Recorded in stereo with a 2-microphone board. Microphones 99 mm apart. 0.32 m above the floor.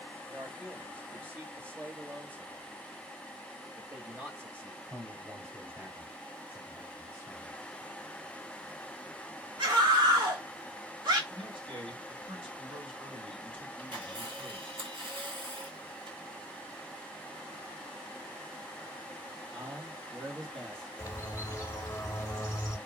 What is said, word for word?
There are humans who seek to slay the lone star. If they do not succeed, Kong wants to attack him. The next day, the prince arose early and took leave of his host. On where it was best.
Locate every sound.
0.3 s a man speaking: 20° right (ahead or behind), 1.1 m
4.8 s a man speaking: 25° right (ahead or behind), 1.7 m
9.6 s a scream: 50° right (ahead or behind), 1.6 m
11.3 s a man speaking: 65° right (ahead or behind), 3 m
13.8 s a camera shutter: 60° right (ahead or behind), 2.5 m
19.5 s a man speaking: 45° right (ahead or behind), 2.0 m
21.0 s a bird: 25° left (ahead or behind), 1.3 m